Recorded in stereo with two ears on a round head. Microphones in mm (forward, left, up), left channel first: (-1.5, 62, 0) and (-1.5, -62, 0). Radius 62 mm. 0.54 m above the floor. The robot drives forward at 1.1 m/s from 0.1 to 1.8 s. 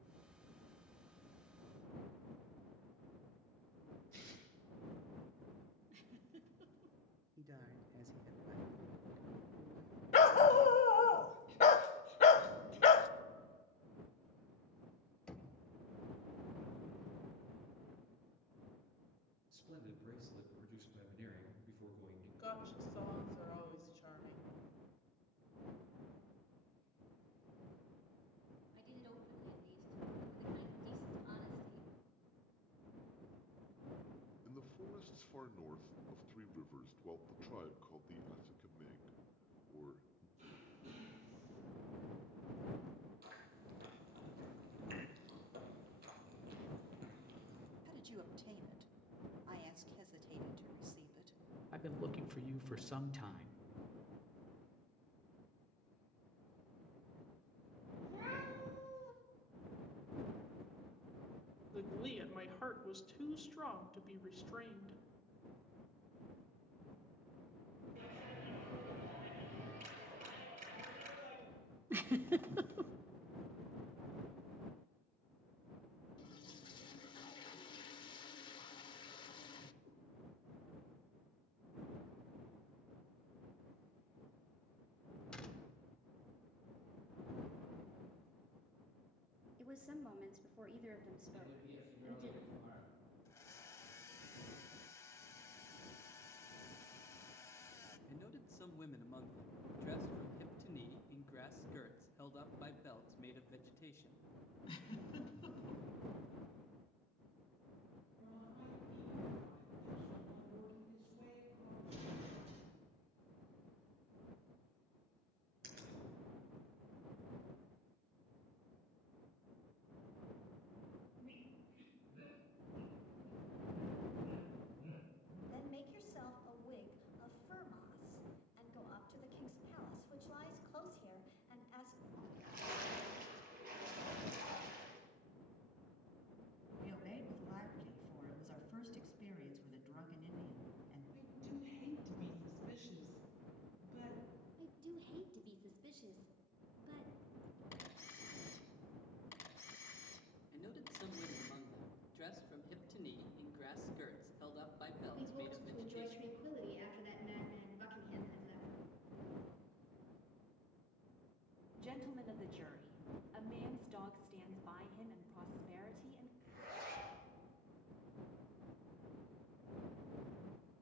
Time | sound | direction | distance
4.1 | tearing paper | 70° right (ahead or behind) | 7.5 m
5.9 | a giggle | 50° right (ahead or behind) | 1.0 m
7.4 | a man speaking | 25° right (ahead or behind) | 0.8 m
10.1 | a dog barking | 50° left (ahead or behind) | 0.6 m
15.3 | knocking | 5° left (ahead or behind) | 1.1 m
19.5 | a man speaking | 80° right | 5.5 m
22.4 | a woman speaking | 25° left (ahead or behind) | 2.5 m
28.7 | a woman speaking | 35° right (ahead or behind) | 4 m
34.5 | a man speaking | 10° left (ahead or behind) | 0.7 m
40.4 | throat clearing | 50° right (ahead or behind) | 4 m
43.2 | chewing | 75° right (ahead or behind) | 4 m
47.9 | a woman speaking | 35° right (ahead or behind) | 0.9 m
51.7 | a man speaking | 5° right (ahead or behind) | 1.2 m
58.0 | a cat meowing | 25° right (ahead or behind) | 4 m
61.7 | a woman speaking | centre (ahead or behind) | 1.3 m
68.0 | a clap | 60° right (ahead or behind) | 7 m
71.9 | a giggle | 15° right (ahead or behind) | 0.5 m
76.2 | a toilet flushing | 35° left (ahead or behind) | 0.5 m
79.8 | a cat meowing | 65° right (ahead or behind) | 7.5 m
85.3 | a door slam | 5° left (ahead or behind) | 1.2 m
89.6 | a woman speaking | 10° right (ahead or behind) | 0.9 m
91.3 | a man speaking | 80° right | 10 m
93.2 | a blender | 20° left (ahead or behind) | 0.6 m
98.1 | a man speaking | 20° left (ahead or behind) | 0.7 m
104.7 | a giggle | 35° left (ahead or behind) | 2.0 m
108.2 | a man speaking | 85° right | 9 m
111.8 | an explosion | 50° right (ahead or behind) | 7.5 m
115.6 | a finger snap | 80° right | 5.5 m
121.2 | a squeak | 65° right (ahead or behind) | 8 m
125.5 | a woman speaking | 25° left (ahead or behind) | 2 m
132.2 | a splash | 70° right (ahead or behind) | 5 m
136.8 | a woman speaking | 5° right (ahead or behind) | 3.5 m
141.1 | a woman speaking | 55° right (ahead or behind) | 8 m
144.6 | a woman speaking | 35° right (ahead or behind) | 1.1 m
147.7 | a camera shutter | 20° left (ahead or behind) | 1.9 m
150.5 | a man speaking | 30° left (ahead or behind) | 1.5 m
155.2 | a woman speaking | 50° right (ahead or behind) | 6.5 m
161.8 | a woman speaking | 10° right (ahead or behind) | 1.1 m
166.4 | a zipper | 70° right (ahead or behind) | 6 m